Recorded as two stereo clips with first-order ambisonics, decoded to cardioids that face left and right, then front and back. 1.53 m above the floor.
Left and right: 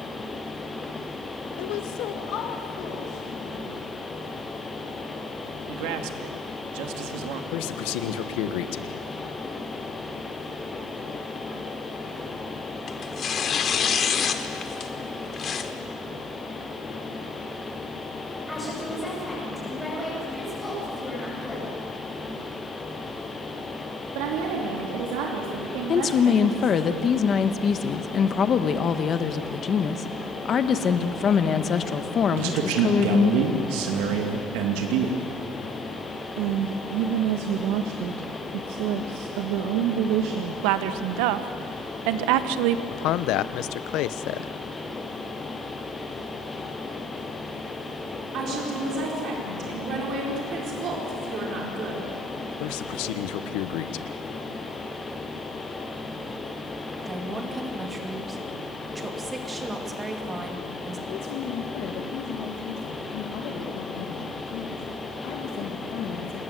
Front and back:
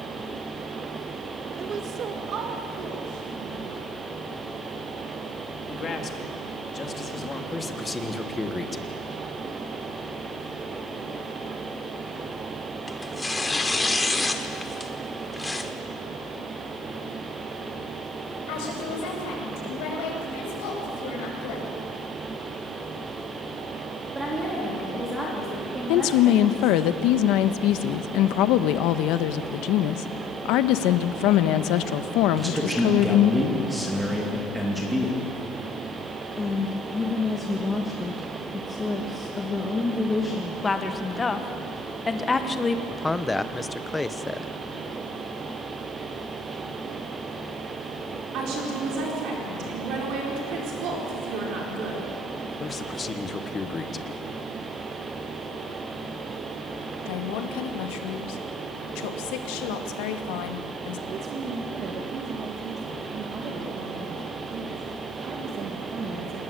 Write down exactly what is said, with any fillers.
It was so awful. He grasped it. Justice was long. Where's the proceedings where Pierre agreed to? Hence we may infer that these nine species, and probably all the others of the genus, are descended from an ancestral form which was colored in Samaria and Judea. And even as he watched it, its lips of their own volition, Blathers and Duff, and actually... Upon that, Mister Clay said, I shall do as I threatened and run away with Prince Wolf if you are not good. Where's the proceedings where Pierre agreed to? One can of mushrooms, chop six shallots very fine, and squeeze from them.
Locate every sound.
1.6 s a woman speaking: 110° left, 0.7 m; by 3.9 s 140° left, 3.5 m
5.7 s a man speaking: 70° right, 2 m
7.5 s a man speaking: 80° left, 1.4 m
12.9 s tearing paper: 75° left, 1.2 m
18.5 s a woman speaking: 5° left, 9 m
24.1 s a woman speaking: 100° right, 3.5 m
25.9 s a woman speaking: 30° left, 1.1 m
32.3 s a man speaking: 95° right, 2.5 m
36.4 s a woman speaking: 75° right, 1.6 m
40.6 s a woman speaking: 80° right, 1.2 m
42.9 s a man speaking: 80° left, 0.6 m
48.3 s a woman speaking: 140° right, 4.5 m
52.6 s a man speaking: 70° left, 1.2 m
57.0 s a woman speaking: 15° right, 2 m
61.1 s a woman speaking: 125° left, 1.9 m